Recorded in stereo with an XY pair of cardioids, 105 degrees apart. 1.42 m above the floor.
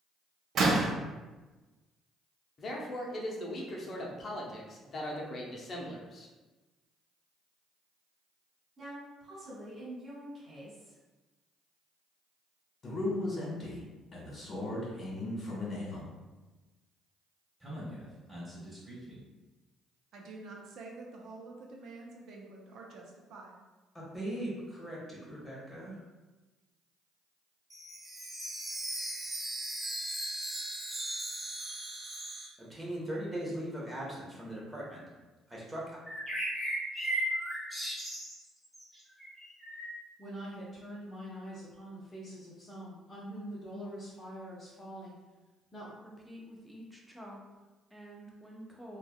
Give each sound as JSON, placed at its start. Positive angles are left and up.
{"t": 0.6, "sound": "a door slam", "azimuth_deg": -55, "distance_m": 0.5}
{"t": 2.6, "sound": "a man speaking", "azimuth_deg": 40, "distance_m": 0.7}
{"t": 8.8, "sound": "a woman speaking", "azimuth_deg": -25, "distance_m": 2.0}
{"t": 12.8, "sound": "a man speaking", "azimuth_deg": 40, "distance_m": 1.2}
{"t": 17.6, "sound": "a man speaking", "azimuth_deg": -10, "distance_m": 1.7}
{"t": 20.1, "sound": "a woman speaking", "azimuth_deg": -65, "distance_m": 0.6}
{"t": 23.9, "sound": "a woman speaking", "azimuth_deg": 15, "distance_m": 1.2}
{"t": 27.7, "sound": "a chime", "azimuth_deg": -15, "distance_m": 0.6}
{"t": 32.6, "sound": "a man speaking", "azimuth_deg": -10, "distance_m": 0.9}
{"t": 36.1, "sound": "a bird", "azimuth_deg": 20, "distance_m": 1.5}
{"t": 40.2, "sound": "a woman speaking", "azimuth_deg": 20, "distance_m": 0.8}
{"t": 46.0, "sound": "a woman speaking", "azimuth_deg": -5, "distance_m": 0.6}